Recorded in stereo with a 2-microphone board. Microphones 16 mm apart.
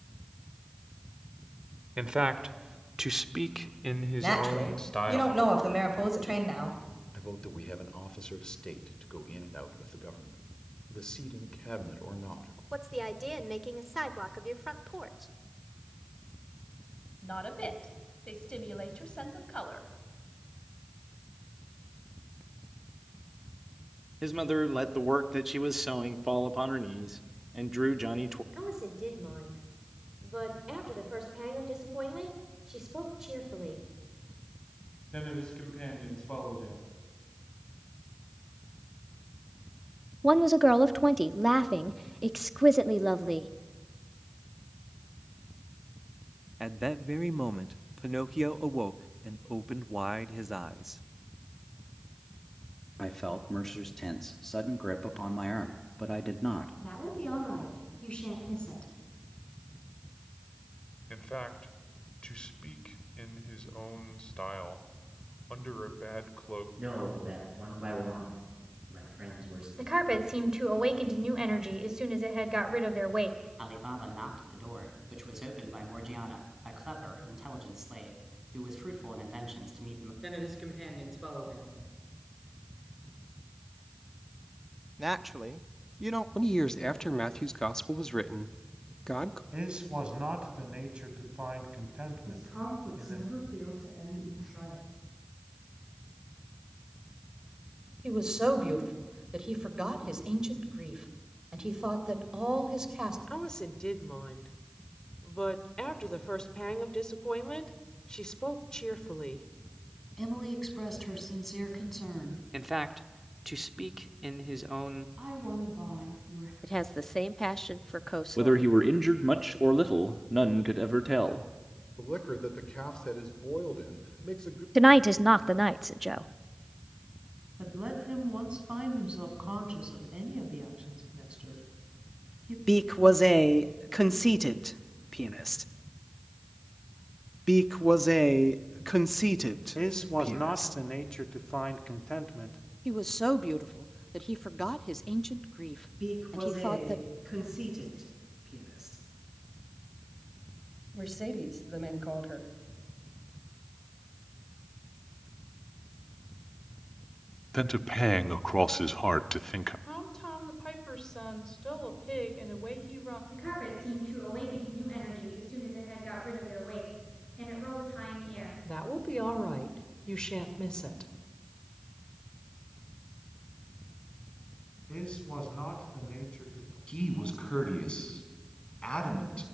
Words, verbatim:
In fact, to speak in his Naturally. own style... You don't know if the mayor pulls a train now. I vote that we have an officer of state to go in and out with the government. The seat in the cabinet or not. What's the idea in making a sidewalk of your front porch? Not a bit. They stimulate your sense of color. His mother let the work that she was sewing fall upon her knees and drew Johnny toward... Ellison did mind. But after the first pang of disappointment, she spoke cheerfully. None of his companions followed him. One was a girl of twenty, laughing, exquisitely lovely. At that very moment, Pinocchio awoke and opened wide his eyes. I felt Mercer's tense, sudden grip upon my arm, but I did not. That will be all right. You shan't miss it. In fact, to speak in his own style, under a bad cloak... Know that one by one, my friends were... The carpet seemed to awaken to new energy as soon as it had got rid of their weight. Ali Baba knocked at the door, which was opened by Morgiana, a clever, intelligent slave, who was fruitful in inventions to meet them. Then his companions followed him. Naturally, you know, twenty years after Matthew's gospel was written, God... His was not the nature to find contentment. His conflicts never failed to end in triumph. He was so beautiful that he forgot his ancient grief, and he thought that all his caste... Ellison did mind. But after the first pang of disappointment, she spoke cheerfully. Emily expressed her sincere concern. In fact, to speak in his own... I won't buy your... It has the same passion for coastline. Whether he were injured much or little, none could ever tell. The liquor that the calf's head is boiled in makes a good... Tonight is not the night, said Joe. But let him once find himself conscious of any of the actions of Nestor. He... Beek was a conceited pianist. Beek was a conceited His was pianist. Not the nature to find contentment. He was so beautiful that he forgot his ancient grief. Beek and was he thought a that... conceited pianist. Mercedes, the men called her. Sent a pang across his heart to think... Tom Tom the Piper's son stole a pig and away he run. The carpet seemed to awaken new energy as soon as it had got rid of their weight, and it rose high in the air. That will be all right. You shan't miss it. His was not the nature to... He was courteous, adamant,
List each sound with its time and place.
2.0 s a man speaking: 60° right (ahead or behind), 1.6 m; by 5.2 s 45° left (ahead or behind), 2 m
4.2 s a woman speaking: 10° right (ahead or behind), 3 m
7.1 s a man speaking: 50° left (ahead or behind), 2 m
12.7 s a woman speaking: centre (ahead or behind), 1.5 m
17.2 s a woman speaking: 80° left, 3 m
24.2 s a man speaking: 15° right (ahead or behind), 1.1 m
28.5 s a woman speaking: 25° right (ahead or behind), 2.5 m
35.1 s a man speaking: 75° left (ahead or behind), 3.5 m
40.2 s a woman speaking: 5° right (ahead or behind), 0.8 m
46.6 s a man speaking: 10° right (ahead or behind), 0.6 m
53.0 s a man speaking: 20° left (ahead or behind), 1.2 m
56.8 s a woman speaking: 80° left, 8 m
61.1 s a man speaking: 65° left (ahead or behind), 2 m
66.8 s a man speaking: 45° right (ahead or behind), 10 m
69.8 s a woman speaking: 35° right (ahead or behind), 3 m
73.6 s a man speaking: 20° right (ahead or behind), 5 m
80.2 s a man speaking: centre (ahead or behind), 7 m
85.0 s a woman speaking: 5° right (ahead or behind), 0.6 m
86.3 s a man speaking: 35° left (ahead or behind), 0.8 m
89.5 s a man speaking: 70° right (ahead or behind), 4 m
92.3 s a woman speaking: 5° right (ahead or behind), 6 m
98.0 s a woman speaking: 40° right (ahead or behind), 3 m
103.3 s a woman speaking: 40° left (ahead or behind), 1.7 m
110.2 s a woman speaking: 10° left (ahead or behind), 4 m
112.5 s a man speaking: 10° right (ahead or behind), 1.1 m
115.2 s a woman speaking: 80° right, 4 m
116.6 s a woman speaking: 20° left (ahead or behind), 0.7 m
118.4 s a man speaking: 5° right (ahead or behind), 0.9 m
122.0 s a man speaking: 45° left (ahead or behind), 1.8 m
124.8 s a woman speaking: 5° right (ahead or behind), 0.6 m
127.6 s a woman speaking: 65° right (ahead or behind), 5 m
132.7 s a man speaking: 10° left (ahead or behind), 0.8 m
137.5 s a man speaking: 5° left (ahead or behind), 0.7 m
139.8 s a man speaking: 40° left (ahead or behind), 1.5 m
142.8 s a woman speaking: 20° left (ahead or behind), 0.8 m
146.0 s a man speaking: 25° right (ahead or behind), 8 m
150.9 s a woman speaking: 5° left (ahead or behind), 3 m
157.5 s a man speaking: 25° left (ahead or behind), 0.9 m
159.9 s a woman speaking: 30° left (ahead or behind), 3 m
163.3 s a woman speaking: 40° left (ahead or behind), 9 m
168.7 s a woman speaking: 50° left (ahead or behind), 1.8 m
174.9 s a man speaking: 80° left, 6 m
176.9 s a man speaking: 75° left (ahead or behind), 5 m